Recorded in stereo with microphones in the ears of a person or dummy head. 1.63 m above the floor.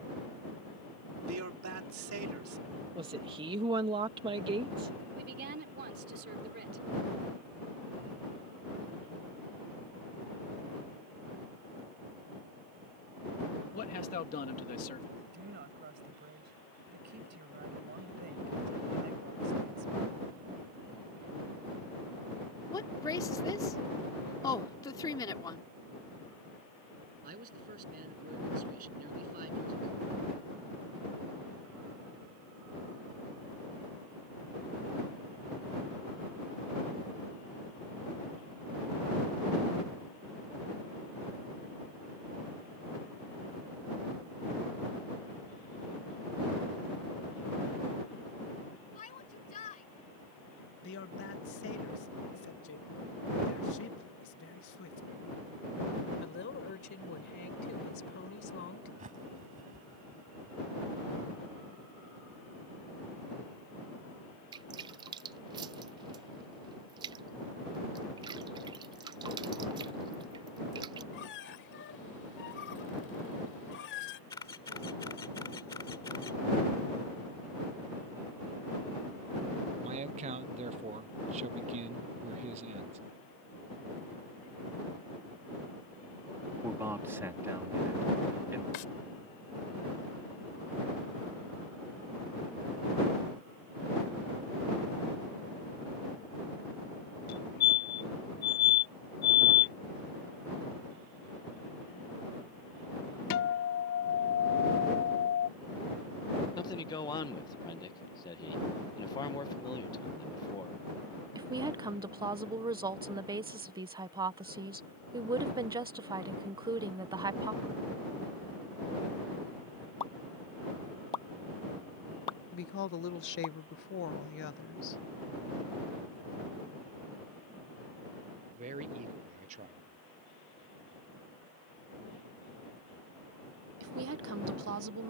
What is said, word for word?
They are bad sailors. Was it he who unlocked my gates? We began at once to serve the writ. What hast thou done unto thy servant? Do not cross the bridge. I keep to your right one thing until the next one. What race is this? Oh, the three-minute one. I was the first man of your administration nearly five years ago. Why won't you die? They are bad sailors, said Jacob. Their ship is very swift. The little urchin would hang to his pony's long tail. My account, therefore, shall begin where his ends. Bouvard sat down and something to go on with, Prendick, said he, in a far more familiar tone than before. If we had come to plausible results on the basis of these hypotheses, we would have been justified in concluding that the hypothesis... Be called a little shaver before all the others. Very eagerly I tried. If we had come to plausible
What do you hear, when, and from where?
1.2 s a man speaking: 85° right
3.0 s a woman speaking: 30° right (ahead or behind)
5.2 s a woman speaking: 55° right (ahead or behind)
13.7 s a man speaking: 45° left (ahead or behind)
15.2 s a woman speaking: 45° right (ahead or behind)
22.7 s a woman speaking: 20° left (ahead or behind)
27.2 s a man speaking: 50° right (ahead or behind)
48.9 s a shout: 45° left (ahead or behind)
50.8 s a man speaking: 70° left (ahead or behind)
56.2 s a woman speaking: 60° left (ahead or behind)
59.0 s a bird: 35° right (ahead or behind)
64.5 s dripping: 25° right (ahead or behind)
71.1 s a squeak: 65° left (ahead or behind)
74.3 s a camera shutter: 25° left (ahead or behind)
79.8 s a man speaking: 40° right (ahead or behind)
86.6 s a man speaking: 20° right (ahead or behind)
88.7 s a drawer: 65° left (ahead or behind)
97.3 s a fire alarm: 55° left (ahead or behind)
103.3 s a guitar: 65° left (ahead or behind)
106.6 s a man speaking: 20° left (ahead or behind)
111.3 s a woman speaking: 20° right (ahead or behind)
120.0 s a pop: 20° left (ahead or behind)
122.5 s a woman speaking: 65° left (ahead or behind)
128.6 s a man speaking: 40° right (ahead or behind)
133.8 s a woman speaking: 70° right (ahead or behind)